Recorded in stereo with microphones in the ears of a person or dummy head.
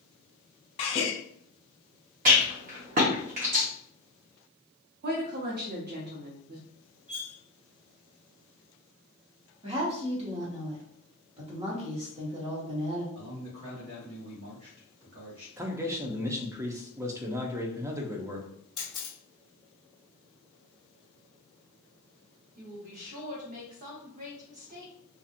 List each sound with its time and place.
0.8 s a gasp: 30° left (ahead or behind), 0.6 m
2.2 s a rattle: 35° right (ahead or behind), 0.8 m
5.0 s a woman speaking: 55° right (ahead or behind), 0.7 m
7.1 s cutlery clinking: 10° right (ahead or behind), 0.8 m
9.6 s a woman speaking: 35° right (ahead or behind), 1.1 m
13.2 s a man speaking: 70° right (ahead or behind), 1.4 m
15.6 s a man speaking: 15° right (ahead or behind), 0.5 m
18.8 s a camera shutter: centre (ahead or behind), 1.5 m
22.6 s a woman speaking: 45° right (ahead or behind), 0.9 m